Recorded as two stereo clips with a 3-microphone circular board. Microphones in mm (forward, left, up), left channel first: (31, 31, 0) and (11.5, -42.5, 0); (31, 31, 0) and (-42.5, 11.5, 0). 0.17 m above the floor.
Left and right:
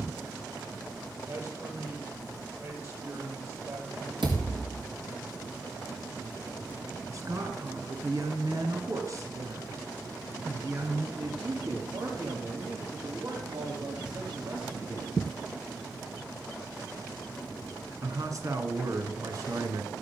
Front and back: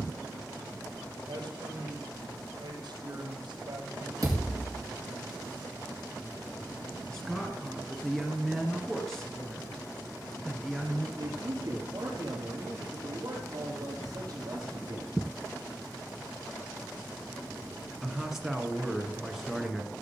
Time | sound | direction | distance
1.3 | a man speaking | 150° right | 4.5 m
4.2 | a thud | 120° right | 6 m
7.1 | a woman speaking | 70° right | 2.5 m
11.2 | a man speaking | 125° right | 6 m
18.0 | a man speaking | 80° right | 2.0 m